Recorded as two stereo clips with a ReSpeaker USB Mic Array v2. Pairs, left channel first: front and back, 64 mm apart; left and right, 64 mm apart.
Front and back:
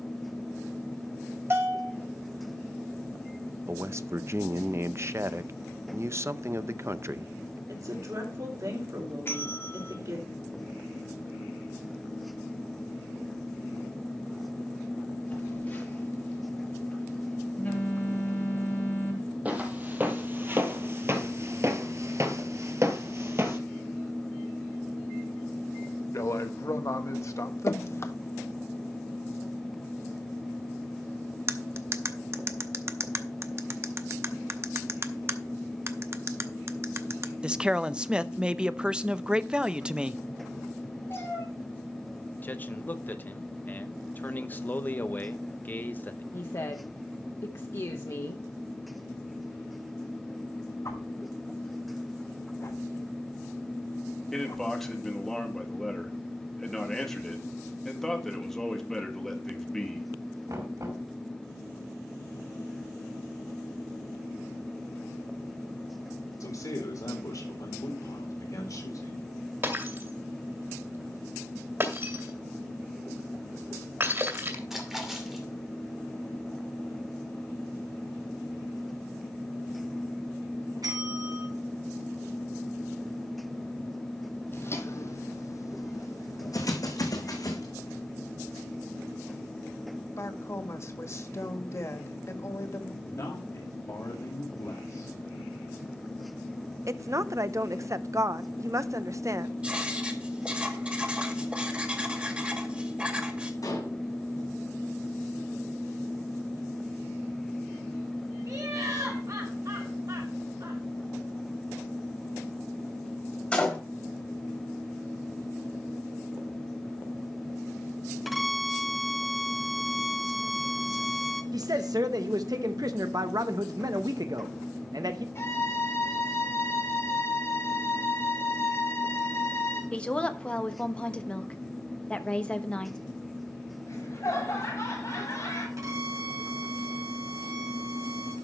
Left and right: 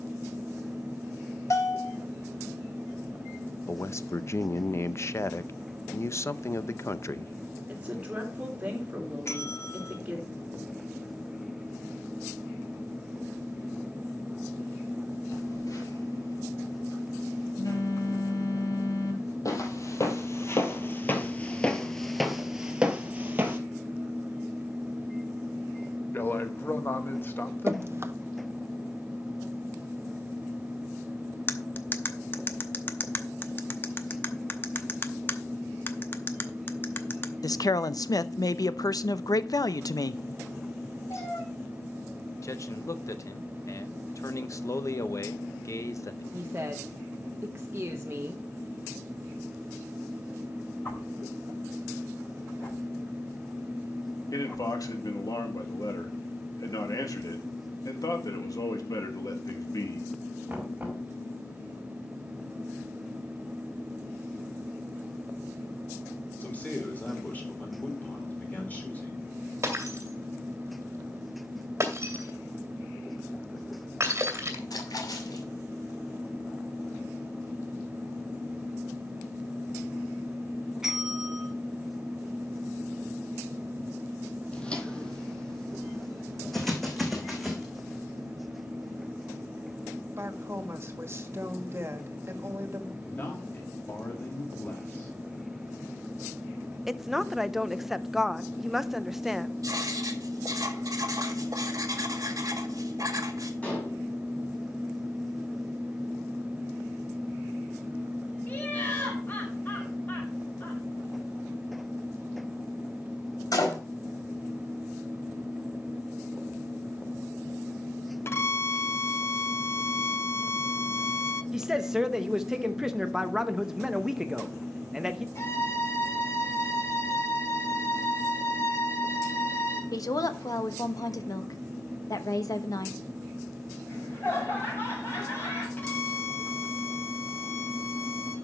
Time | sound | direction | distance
1.5 | a bell | 130° left | 4 m
3.7 | a man speaking | 135° left | 0.6 m
7.7 | a woman speaking | 155° right | 4 m
9.2 | a bell | 50° left | 1.4 m
15.3 | a phone buzzing | 65° left | 4.5 m
19.4 | footsteps | 115° left | 2.5 m
26.1 | a man speaking | 35° left | 1.3 m
27.7 | dripping | 40° right | 0.7 m
31.5 | cutlery clinking | 140° left | 0.7 m
37.4 | a man speaking | 105° left | 0.6 m
41.1 | a cat meowing | 50° left | 7 m
42.4 | a man speaking | 60° left | 0.9 m
46.3 | a woman speaking | 35° right | 1.1 m
50.9 | a whoosh | 35° left | 5.5 m
54.3 | a man speaking | 85° left | 2 m
60.5 | knocking | 155° right | 4.5 m
66.4 | a man speaking | 30° left | 4.5 m
69.6 | breaking glass | 130° right | 2.5 m
74.7 | a splash | 95° left | 2.5 m
80.8 | a bell | 170° right | 3.5 m
84.5 | footsteps | 25° left | 1.4 m
90.2 | a woman speaking | 40° right | 1.7 m
93.0 | a man speaking | 35° left | 2 m
96.9 | a woman speaking | 170° right | 0.6 m
99.6 | writing | 110° right | 1.7 m
103.6 | dishes clattering | 25° left | 5 m
108.5 | laughter | 150° left | 5.5 m
113.5 | a door slam | 70° left | 3.5 m
118.2 | a violin | 90° left | 0.5 m
121.5 | a man speaking | 170° right | 0.7 m
125.3 | a violin | 50° left | 6.5 m
129.9 | a woman speaking | 70° left | 1.0 m
133.9 | laughter | 40° left | 7 m
135.8 | a violin | 150° left | 2.5 m